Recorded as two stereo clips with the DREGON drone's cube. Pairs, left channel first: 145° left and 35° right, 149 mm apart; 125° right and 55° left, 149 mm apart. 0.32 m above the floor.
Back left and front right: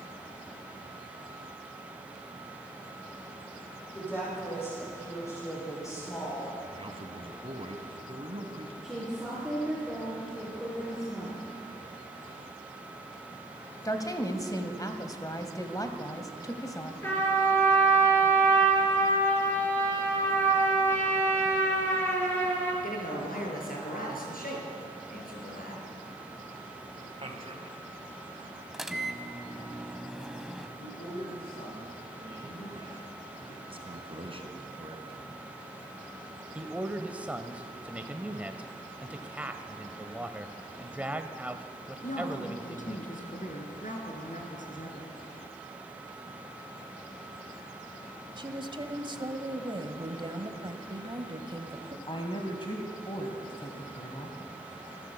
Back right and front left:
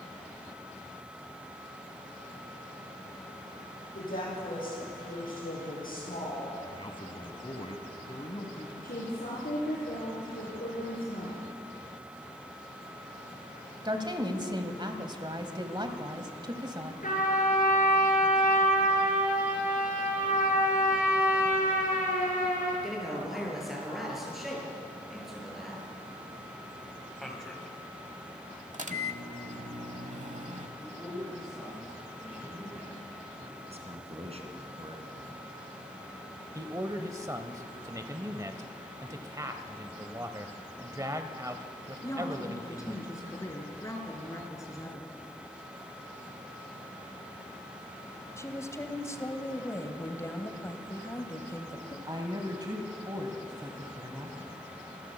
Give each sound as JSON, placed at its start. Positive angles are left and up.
{"t": 4.0, "sound": "a woman speaking", "azimuth_deg": -140, "distance_m": 10.0}
{"t": 6.6, "sound": "a man speaking", "azimuth_deg": -75, "distance_m": 2.5}
{"t": 8.8, "sound": "a woman speaking", "azimuth_deg": -120, "distance_m": 6.0}
{"t": 13.8, "sound": "a woman speaking", "azimuth_deg": 95, "distance_m": 1.7}
{"t": 17.0, "sound": "a trumpet", "azimuth_deg": -140, "distance_m": 5.5}
{"t": 22.8, "sound": "a man speaking", "azimuth_deg": 145, "distance_m": 6.5}
{"t": 27.2, "sound": "a man speaking", "azimuth_deg": -35, "distance_m": 2.0}
{"t": 28.7, "sound": "a microwave", "azimuth_deg": 50, "distance_m": 1.1}
{"t": 30.8, "sound": "a man speaking", "azimuth_deg": 150, "distance_m": 10.0}
{"t": 33.7, "sound": "a man speaking", "azimuth_deg": 15, "distance_m": 3.5}
{"t": 36.5, "sound": "a man speaking", "azimuth_deg": 30, "distance_m": 0.9}
{"t": 42.0, "sound": "a woman speaking", "azimuth_deg": 170, "distance_m": 3.5}
{"t": 48.4, "sound": "a woman speaking", "azimuth_deg": -65, "distance_m": 1.6}
{"t": 52.1, "sound": "a woman speaking", "azimuth_deg": 105, "distance_m": 1.7}